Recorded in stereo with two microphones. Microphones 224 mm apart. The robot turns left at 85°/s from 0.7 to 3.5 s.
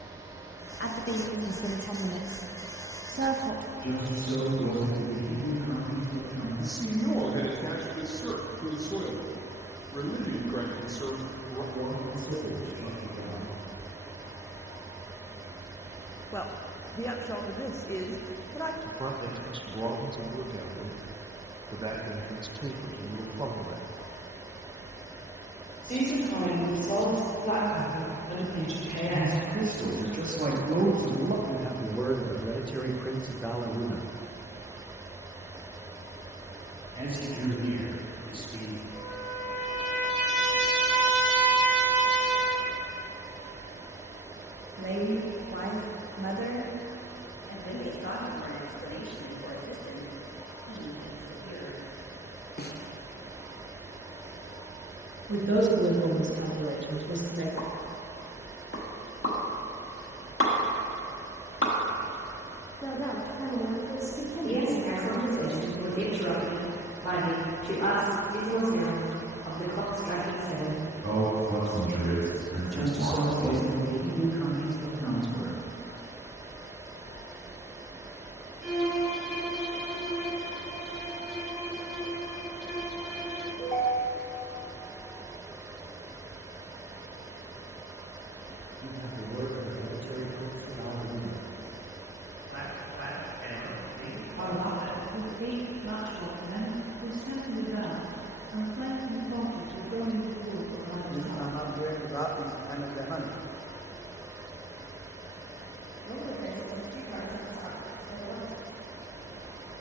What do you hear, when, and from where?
0.8 s a woman speaking: 65° left (ahead or behind), 0.6 m; by 3.7 s 35° right (ahead or behind), 0.6 m
3.8 s a man speaking: 65° left (ahead or behind), 2.5 m
6.5 s a man speaking: 15° left (ahead or behind), 0.9 m
11.7 s a man speaking: 55° right (ahead or behind), 1.2 m
16.3 s a woman speaking: 10° left (ahead or behind), 0.5 m
18.9 s a man speaking: 20° right (ahead or behind), 0.6 m
25.8 s a woman speaking: 35° left (ahead or behind), 2.5 m
29.1 s a man speaking: 35° right (ahead or behind), 1.1 m
31.5 s a man speaking: 5° left (ahead or behind), 0.6 m
37.0 s a man speaking: 25° right (ahead or behind), 1.5 m
38.9 s a trumpet: 20° left (ahead or behind), 1.2 m
44.8 s a woman speaking: 55° right (ahead or behind), 1.1 m
47.5 s a woman speaking: 60° left (ahead or behind), 1.4 m
52.6 s a snare drum: 45° left (ahead or behind), 0.6 m
55.3 s a woman speaking: 55° right (ahead or behind), 1.0 m
57.6 s a pop: 75° left (ahead or behind), 0.8 m
62.8 s a woman speaking: 10° left (ahead or behind), 0.7 m
64.4 s a woman speaking: 30° left (ahead or behind), 2.5 m
71.0 s a man speaking: 55° right (ahead or behind), 1.4 m
72.7 s a man speaking: centre (ahead or behind), 1.4 m
78.6 s a violin: centre (ahead or behind), 1.5 m
83.6 s a ringtone: 30° left (ahead or behind), 1.5 m
88.8 s a man speaking: 25° right (ahead or behind), 1.0 m
92.5 s a man speaking: 70° right (ahead or behind), 2.5 m
94.4 s a woman speaking: 55° right (ahead or behind), 0.9 m
101.1 s a man speaking: 15° left (ahead or behind), 0.8 m
106.0 s a woman speaking: 20° left (ahead or behind), 1.7 m